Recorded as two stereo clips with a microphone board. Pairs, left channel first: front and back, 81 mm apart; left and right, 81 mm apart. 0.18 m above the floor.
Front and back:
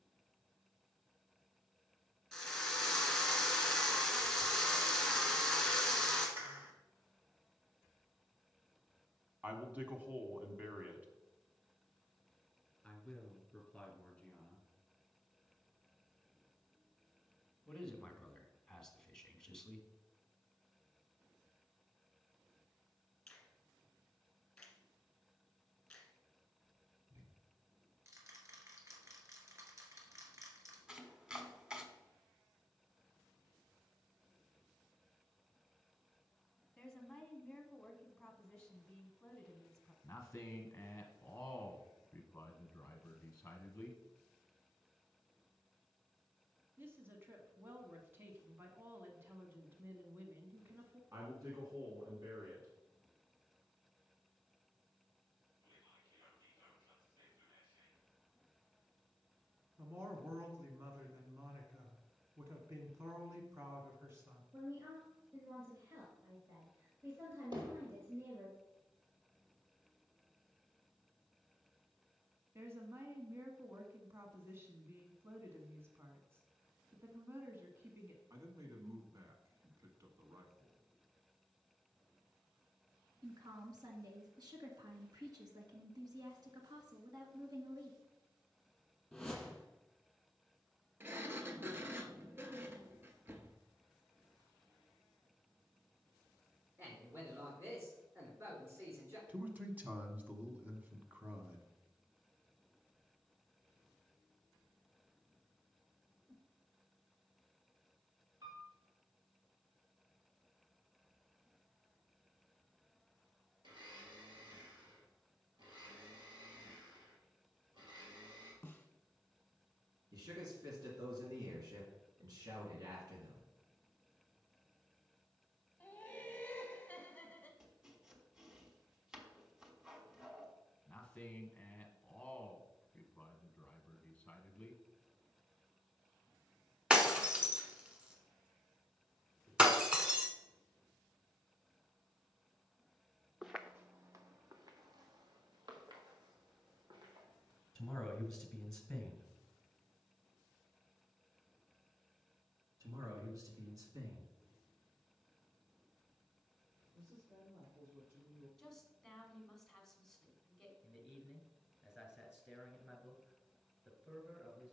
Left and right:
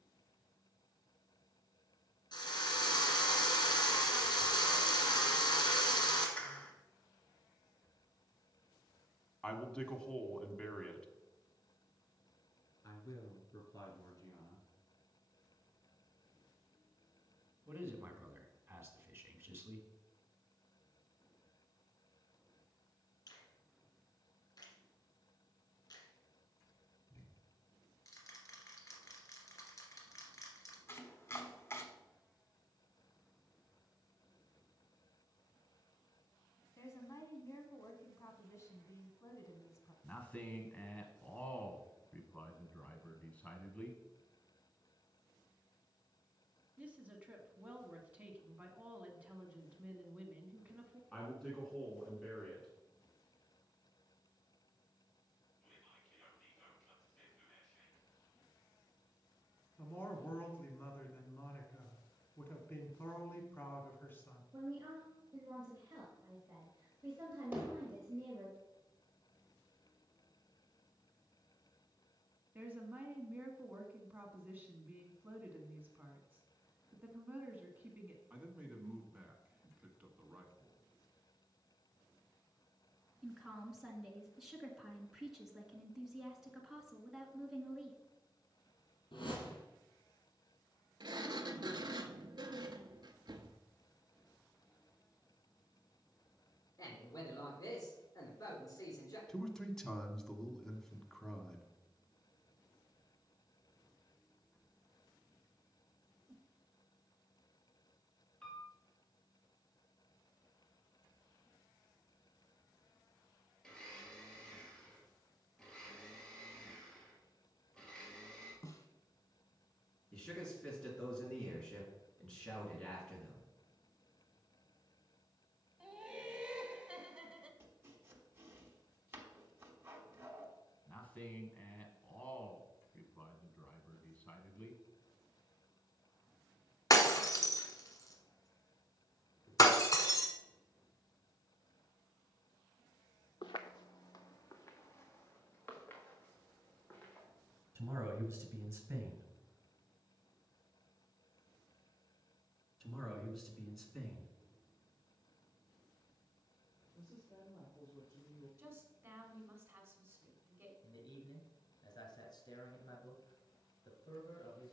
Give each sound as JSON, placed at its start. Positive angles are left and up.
{"t": 2.3, "sound": "a drill", "azimuth_deg": 90, "distance_m": 2.0}
{"t": 6.4, "sound": "a clap", "azimuth_deg": 150, "distance_m": 1.3}
{"t": 9.4, "sound": "a man speaking", "azimuth_deg": 155, "distance_m": 1.0}
{"t": 12.8, "sound": "a man speaking", "azimuth_deg": 80, "distance_m": 1.8}
{"t": 17.7, "sound": "a man speaking", "azimuth_deg": -75, "distance_m": 1.2}
{"t": 23.3, "sound": "a finger snap", "azimuth_deg": 80, "distance_m": 1.6}
{"t": 27.1, "sound": "ticking", "azimuth_deg": 135, "distance_m": 1.9}
{"t": 30.9, "sound": "chopping", "azimuth_deg": 110, "distance_m": 1.0}
{"t": 36.8, "sound": "a woman speaking", "azimuth_deg": 80, "distance_m": 1.4}
{"t": 40.0, "sound": "a man speaking", "azimuth_deg": 40, "distance_m": 1.1}
{"t": 46.8, "sound": "a woman speaking", "azimuth_deg": -145, "distance_m": 1.3}
{"t": 51.1, "sound": "a man speaking", "azimuth_deg": 170, "distance_m": 1.8}
{"t": 55.6, "sound": "whispering", "azimuth_deg": 180, "distance_m": 4.0}
{"t": 59.8, "sound": "a man speaking", "azimuth_deg": 145, "distance_m": 1.8}
{"t": 64.5, "sound": "a woman speaking", "azimuth_deg": -140, "distance_m": 2.0}
{"t": 67.5, "sound": "hammering", "azimuth_deg": -155, "distance_m": 2.5}
{"t": 72.5, "sound": "a woman speaking", "azimuth_deg": -145, "distance_m": 1.3}
{"t": 78.3, "sound": "a man speaking", "azimuth_deg": -155, "distance_m": 1.4}
{"t": 83.2, "sound": "a woman speaking", "azimuth_deg": -175, "distance_m": 1.8}
{"t": 89.1, "sound": "a whoosh", "azimuth_deg": 90, "distance_m": 2.0}
{"t": 91.0, "sound": "a sliding door", "azimuth_deg": -115, "distance_m": 0.8}
{"t": 96.8, "sound": "a man speaking", "azimuth_deg": 125, "distance_m": 3.0}
{"t": 99.3, "sound": "a man speaking", "azimuth_deg": 170, "distance_m": 1.0}
{"t": 106.3, "sound": "a whoosh", "azimuth_deg": -150, "distance_m": 2.5}
{"t": 108.4, "sound": "a piano", "azimuth_deg": 170, "distance_m": 2.5}
{"t": 113.6, "sound": "a blender", "azimuth_deg": 170, "distance_m": 3.0}
{"t": 118.6, "sound": "a snare drum", "azimuth_deg": 65, "distance_m": 1.0}
{"t": 120.1, "sound": "a man speaking", "azimuth_deg": 170, "distance_m": 2.5}
{"t": 125.8, "sound": "laughter", "azimuth_deg": -35, "distance_m": 1.1}
{"t": 127.6, "sound": "chopping", "azimuth_deg": -105, "distance_m": 1.2}
{"t": 130.9, "sound": "a man speaking", "azimuth_deg": 60, "distance_m": 1.4}
{"t": 136.9, "sound": "breaking glass", "azimuth_deg": 110, "distance_m": 1.1}
{"t": 143.4, "sound": "footsteps", "azimuth_deg": 95, "distance_m": 0.7}
{"t": 147.8, "sound": "a man speaking", "azimuth_deg": -75, "distance_m": 1.7}
{"t": 152.8, "sound": "a man speaking", "azimuth_deg": 180, "distance_m": 2.0}
{"t": 156.9, "sound": "a woman speaking", "azimuth_deg": 150, "distance_m": 4.5}
{"t": 158.6, "sound": "a woman speaking", "azimuth_deg": -80, "distance_m": 1.5}
{"t": 160.8, "sound": "a man speaking", "azimuth_deg": 100, "distance_m": 2.0}